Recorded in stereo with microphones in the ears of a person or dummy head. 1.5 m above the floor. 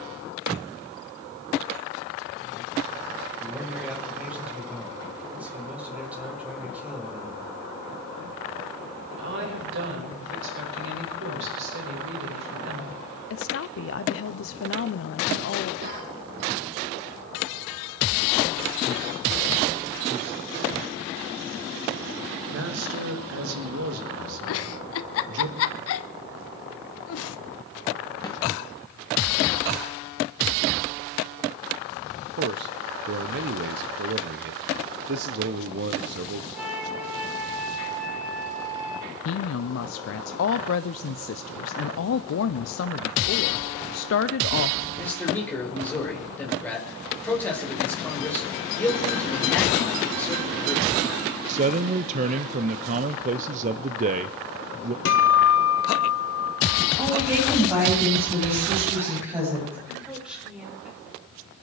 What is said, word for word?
Ordinary applications we don't spend most of their time trying to kill one another. All I have done, expecting any course of steady reading from Emma. At Stapi, I beheld this phenomenon in all. Master Cousin Rosas. Of course, there are many ways of delivering it. This is only one of several. You young muskrats, all brothers and sisters, and all born the summer before, started off. Mister Meeker of Missouri, Democrat, protested against Congress, yielding to the national conservative. Suddenly turning from the commonplaces of the day. All day and buy things for the sisters and cousins.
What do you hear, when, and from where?
3.4 s a man speaking: 10° right (ahead or behind), 6.5 m
9.1 s a woman speaking: 70° right (ahead or behind), 5.5 m
13.3 s a woman speaking: 65° left (ahead or behind), 0.6 m
15.8 s a cough: 65° right (ahead or behind), 4 m
22.5 s a man speaking: 75° right (ahead or behind), 1.8 m
24.5 s a giggle: 75° left (ahead or behind), 0.6 m
28.2 s a snare drum: 25° left (ahead or behind), 1.3 m
32.4 s a man speaking: 65° right (ahead or behind), 0.7 m
36.5 s a flute: 10° right (ahead or behind), 8.5 m
39.2 s a woman speaking: 70° left (ahead or behind), 0.6 m
45.0 s a man speaking: 10° left (ahead or behind), 5 m
51.5 s a man speaking: 45° right (ahead or behind), 0.6 m
55.0 s a guitar: 60° left (ahead or behind), 1.9 m
57.0 s a woman speaking: 15° right (ahead or behind), 7.5 m
59.9 s a woman speaking: 5° right (ahead or behind), 5.5 m